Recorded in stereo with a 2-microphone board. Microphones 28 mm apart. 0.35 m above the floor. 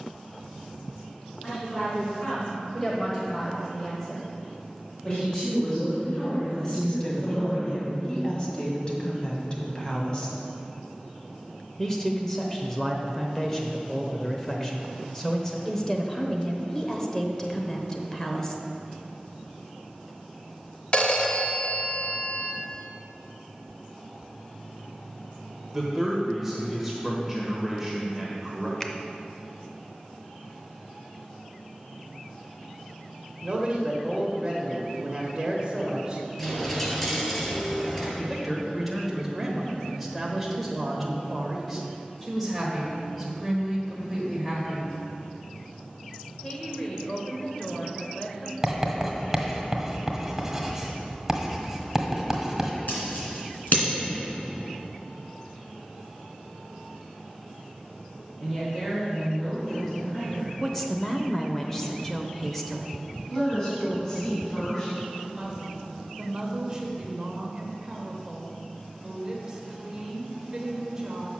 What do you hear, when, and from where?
1.4 s a woman speaking: 50° left (ahead or behind), 3 m
2.7 s a woman speaking: 25° left (ahead or behind), 1.2 m
5.0 s a woman speaking: 30° left (ahead or behind), 2 m
6.7 s a woman speaking: 35° left (ahead or behind), 1.8 m
11.8 s a man speaking: 15° left (ahead or behind), 0.8 m
15.7 s a woman speaking: 20° left (ahead or behind), 0.9 m
20.9 s a phone ringing: 35° left (ahead or behind), 0.8 m
25.7 s a man speaking: centre (ahead or behind), 1.3 m
28.8 s a finger snap: 20° left (ahead or behind), 0.6 m
33.4 s a man speaking: 20° right (ahead or behind), 1.6 m
36.4 s a dropped coin: 15° left (ahead or behind), 2.5 m
38.2 s a man speaking: centre (ahead or behind), 1.3 m
42.2 s a woman speaking: 5° left (ahead or behind), 1.7 m
46.4 s a woman speaking: 35° left (ahead or behind), 0.9 m
48.6 s writing: 10° right (ahead or behind), 1.3 m
52.9 s scissors: 75° left (ahead or behind), 3 m
58.4 s a woman speaking: 25° left (ahead or behind), 2.5 m
60.6 s a woman speaking: 15° left (ahead or behind), 0.8 m
63.3 s a woman speaking: 30° left (ahead or behind), 2.5 m
65.3 s a woman speaking: 20° right (ahead or behind), 1.2 m